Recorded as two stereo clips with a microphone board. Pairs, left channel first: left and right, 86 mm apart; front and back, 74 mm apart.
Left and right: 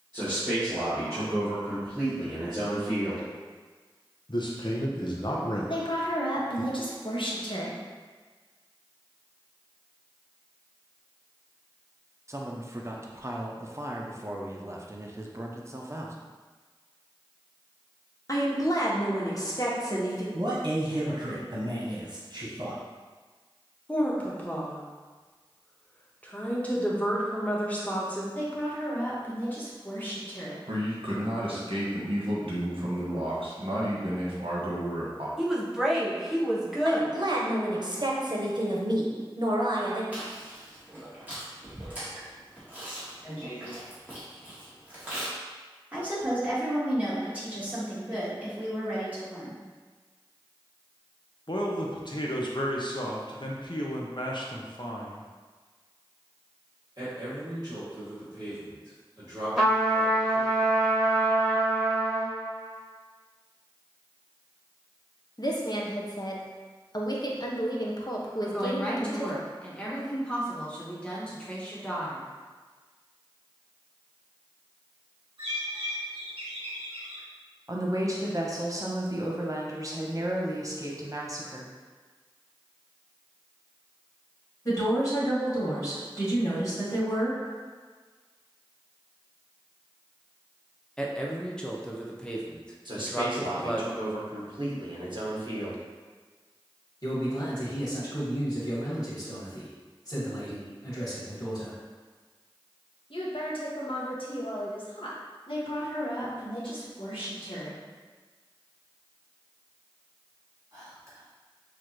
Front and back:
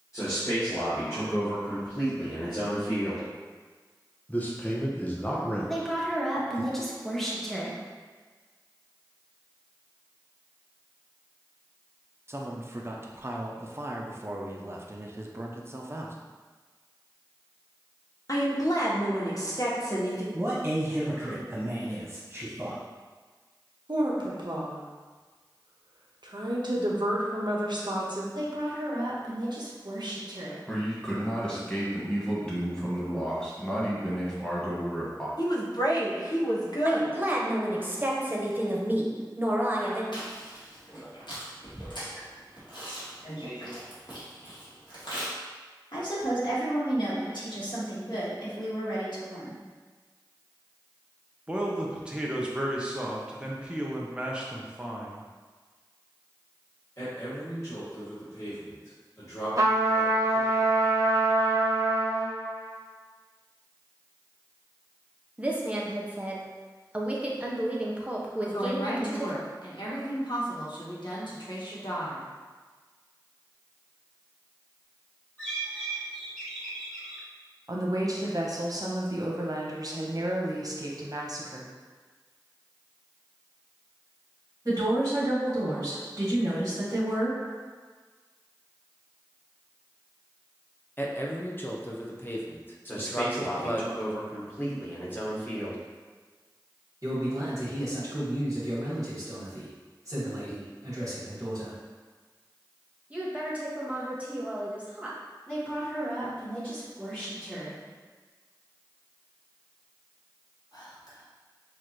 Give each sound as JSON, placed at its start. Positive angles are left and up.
{"t": 0.1, "sound": "a man speaking", "azimuth_deg": -50, "distance_m": 1.7}
{"t": 4.3, "sound": "a man speaking", "azimuth_deg": 65, "distance_m": 0.5}
{"t": 5.7, "sound": "a woman speaking", "azimuth_deg": 85, "distance_m": 0.9}
{"t": 12.3, "sound": "a man speaking", "azimuth_deg": -135, "distance_m": 0.6}
{"t": 18.3, "sound": "a woman speaking", "azimuth_deg": 40, "distance_m": 1.0}
{"t": 20.3, "sound": "a man speaking", "azimuth_deg": -120, "distance_m": 0.9}
{"t": 23.9, "sound": "a woman speaking", "azimuth_deg": 165, "distance_m": 0.9}
{"t": 28.3, "sound": "a woman speaking", "azimuth_deg": 160, "distance_m": 1.2}
{"t": 30.7, "sound": "a man speaking", "azimuth_deg": -80, "distance_m": 1.4}
{"t": 35.4, "sound": "a woman speaking", "azimuth_deg": -5, "distance_m": 0.9}
{"t": 36.9, "sound": "a woman speaking", "azimuth_deg": -120, "distance_m": 0.8}
{"t": 40.1, "sound": "chewing", "azimuth_deg": -15, "distance_m": 1.6}
{"t": 45.9, "sound": "a woman speaking", "azimuth_deg": -15, "distance_m": 1.8}
{"t": 51.5, "sound": "a man speaking", "azimuth_deg": 105, "distance_m": 0.7}
{"t": 57.0, "sound": "a man speaking", "azimuth_deg": -50, "distance_m": 2.0}
{"t": 59.6, "sound": "a trumpet", "azimuth_deg": -175, "distance_m": 1.2}
{"t": 65.4, "sound": "a woman speaking", "azimuth_deg": 110, "distance_m": 0.7}
{"t": 68.4, "sound": "a woman speaking", "azimuth_deg": 10, "distance_m": 1.3}
{"t": 75.4, "sound": "a bird", "azimuth_deg": -75, "distance_m": 1.4}
{"t": 77.7, "sound": "a woman speaking", "azimuth_deg": -140, "distance_m": 0.8}
{"t": 84.7, "sound": "a woman speaking", "azimuth_deg": 140, "distance_m": 1.8}
{"t": 91.0, "sound": "a man speaking", "azimuth_deg": 20, "distance_m": 0.5}
{"t": 92.8, "sound": "a man speaking", "azimuth_deg": -65, "distance_m": 1.2}
{"t": 97.0, "sound": "a man speaking", "azimuth_deg": 135, "distance_m": 1.7}
{"t": 103.1, "sound": "a woman speaking", "azimuth_deg": 105, "distance_m": 1.0}
{"t": 105.5, "sound": "a woman speaking", "azimuth_deg": 85, "distance_m": 1.3}
{"t": 110.7, "sound": "whispering", "azimuth_deg": -35, "distance_m": 1.9}